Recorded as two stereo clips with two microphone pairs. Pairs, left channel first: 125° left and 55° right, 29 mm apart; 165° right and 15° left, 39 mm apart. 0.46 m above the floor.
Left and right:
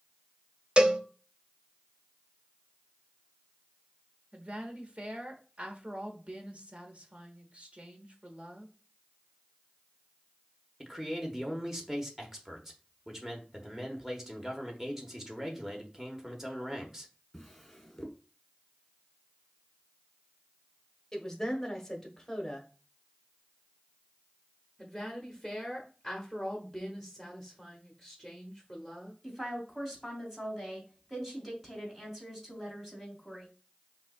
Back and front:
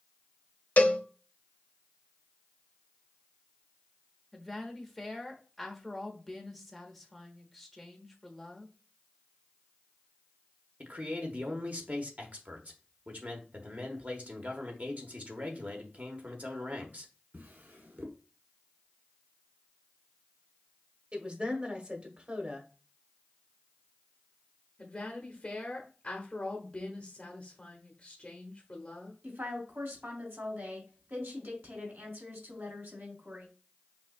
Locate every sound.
0.8 s a cowbell: 120° right, 0.6 m
4.3 s a woman speaking: 75° right, 1.2 m
10.8 s a man speaking: 10° left, 1.1 m
17.3 s a drawer: 35° left, 1.1 m
21.1 s a woman speaking: 60° left, 1.0 m
24.8 s a woman speaking: 155° right, 0.9 m
29.2 s a woman speaking: 25° left, 2.5 m